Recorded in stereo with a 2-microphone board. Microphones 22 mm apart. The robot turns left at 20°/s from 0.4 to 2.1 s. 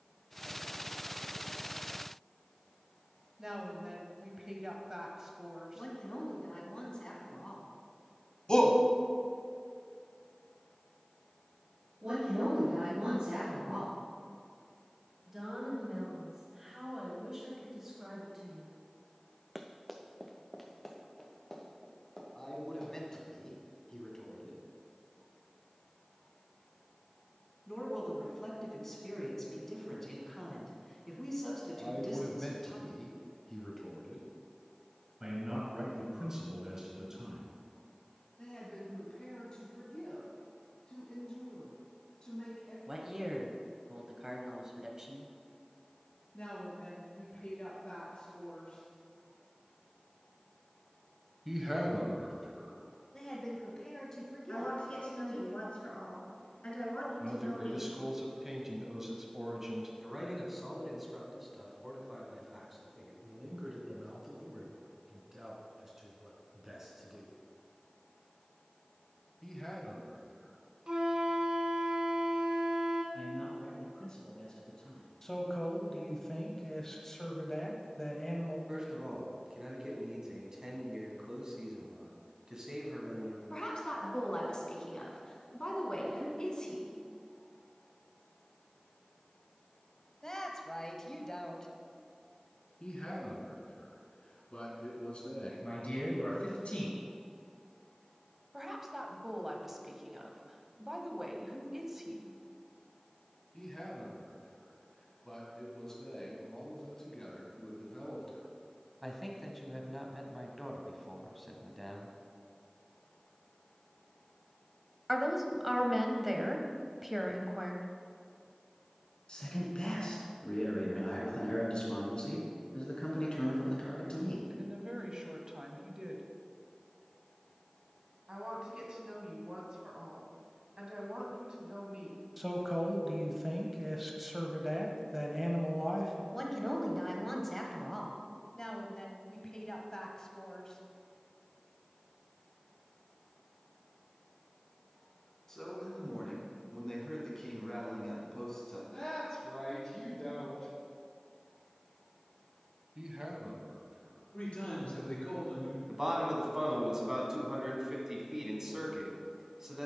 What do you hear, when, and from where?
3.4 s a woman speaking: 20° right (ahead or behind), 1.3 m
5.8 s a woman speaking: 50° left (ahead or behind), 2 m
8.5 s a shout: 40° left (ahead or behind), 1.2 m
12.0 s a woman speaking: 70° right (ahead or behind), 3.5 m
15.3 s a woman speaking: 25° right (ahead or behind), 1.5 m
19.6 s running footsteps: 15° right (ahead or behind), 0.8 m; by 23.2 s 20° left (ahead or behind), 3 m
22.4 s a man speaking: 25° left (ahead or behind), 1.8 m
27.7 s a man speaking: 15° left (ahead or behind), 2 m
31.8 s a man speaking: 15° left (ahead or behind), 1.0 m
35.2 s a man speaking: 30° right (ahead or behind), 2 m
38.4 s a woman speaking: 40° left (ahead or behind), 1.7 m
42.9 s a man speaking: 25° right (ahead or behind), 1.0 m
46.3 s a woman speaking: 70° left (ahead or behind), 3 m
51.5 s a man speaking: 10° right (ahead or behind), 1.3 m
53.1 s a woman speaking: 30° left (ahead or behind), 1.2 m
54.5 s a woman speaking: 65° left (ahead or behind), 3.5 m
57.2 s a man speaking: 15° right (ahead or behind), 1.3 m
60.0 s a man speaking: 5° right (ahead or behind), 1.7 m
63.2 s a man speaking: 20° right (ahead or behind), 2.5 m
69.4 s a man speaking: 20° left (ahead or behind), 1.4 m
70.9 s a flute: 40° right (ahead or behind), 0.9 m
73.1 s a man speaking: 35° left (ahead or behind), 2 m
75.2 s a man speaking: 20° left (ahead or behind), 1.1 m
78.7 s a man speaking: 25° right (ahead or behind), 2 m
83.5 s a woman speaking: 40° left (ahead or behind), 1.9 m
90.2 s a woman speaking: 30° left (ahead or behind), 1.0 m
92.8 s a man speaking: 55° left (ahead or behind), 3 m
95.6 s a man speaking: 65° left (ahead or behind), 3.5 m
98.5 s a woman speaking: 10° right (ahead or behind), 1.1 m
103.5 s a man speaking: 20° left (ahead or behind), 2 m
109.0 s a man speaking: 5° left (ahead or behind), 1.2 m
115.1 s a woman speaking: 5° right (ahead or behind), 1.0 m
119.3 s a man speaking: 45° left (ahead or behind), 3 m
124.5 s a woman speaking: 35° right (ahead or behind), 1.1 m
128.3 s a woman speaking: 45° right (ahead or behind), 2 m
132.4 s a man speaking: 5° right (ahead or behind), 1.2 m
136.3 s a woman speaking: 10° left (ahead or behind), 1.1 m
138.6 s a woman speaking: 35° left (ahead or behind), 1.2 m
145.5 s a man speaking: 25° left (ahead or behind), 2.5 m
148.9 s a woman speaking: 15° left (ahead or behind), 3 m
152.9 s a man speaking: 40° right (ahead or behind), 1.2 m
154.3 s a man speaking: 75° left (ahead or behind), 3.5 m
155.9 s a man speaking: 20° right (ahead or behind), 1.8 m